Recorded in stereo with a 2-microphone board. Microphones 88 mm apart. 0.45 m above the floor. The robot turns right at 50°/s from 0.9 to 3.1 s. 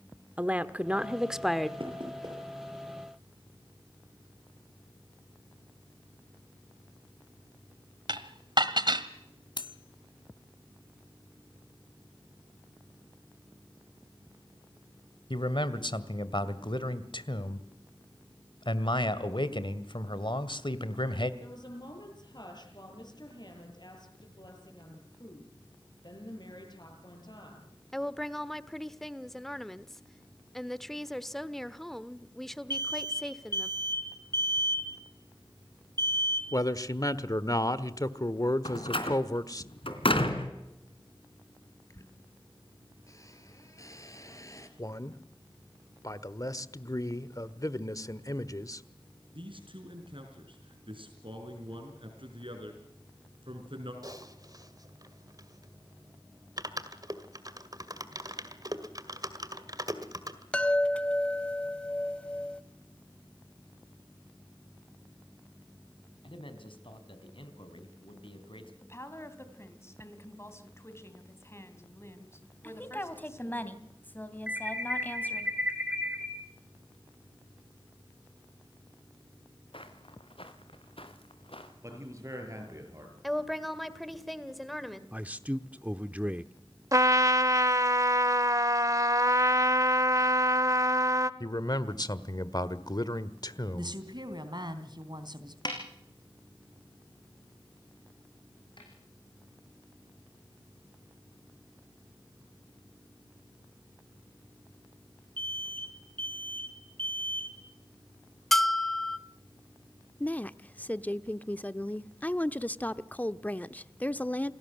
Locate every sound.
0.4 s a woman speaking: 15° right (ahead or behind), 1.2 m; by 1.7 s centre (ahead or behind), 1.2 m
1.8 s knocking: 75° right (ahead or behind), 7.5 m; by 2.4 s 45° right (ahead or behind), 7.5 m
8.1 s dishes clattering: 55° right (ahead or behind), 1.4 m
9.6 s cutlery clinking: 55° left (ahead or behind), 1.6 m
15.3 s a man speaking: 65° left (ahead or behind), 2 m
21.4 s a woman speaking: 50° left (ahead or behind), 8 m
27.9 s a woman speaking: 5° left (ahead or behind), 1.0 m
32.7 s an alarm: 50° right (ahead or behind), 5 m
36.5 s a man speaking: 40° left (ahead or behind), 1.3 m
38.6 s a door slam: 75° left (ahead or behind), 3.5 m
41.9 s a squeak: 35° left (ahead or behind), 2.5 m
44.8 s a man speaking: 40° left (ahead or behind), 1.3 m
49.4 s a man speaking: 70° right (ahead or behind), 4.5 m
54.0 s typing on a keyboard: 45° right (ahead or behind), 2.0 m
60.5 s a chime: 15° left (ahead or behind), 0.6 m
66.2 s a man speaking: 70° left (ahead or behind), 4 m
68.8 s a woman speaking: 30° left (ahead or behind), 3.5 m
72.6 s a woman speaking: 20° left (ahead or behind), 2.5 m
74.5 s an alarm: 10° right (ahead or behind), 3.5 m
79.7 s footsteps: 75° left (ahead or behind), 3 m; by 81.7 s 85° left, 3.5 m
81.8 s a man speaking: 35° right (ahead or behind), 7.5 m
83.2 s a woman speaking: centre (ahead or behind), 2 m
85.1 s a man speaking: 15° right (ahead or behind), 0.8 m
86.9 s a trumpet: 40° right (ahead or behind), 0.8 m
91.4 s a man speaking: 50° left (ahead or behind), 1.5 m
93.8 s a woman speaking: 55° right (ahead or behind), 3 m
95.7 s a snare drum: 50° left (ahead or behind), 5 m
98.8 s a snare drum: 60° left (ahead or behind), 9.5 m
105.4 s an alarm: 75° right (ahead or behind), 6.5 m
108.5 s a bell: 5° left (ahead or behind), 0.8 m
110.2 s a woman speaking: 15° left (ahead or behind), 0.7 m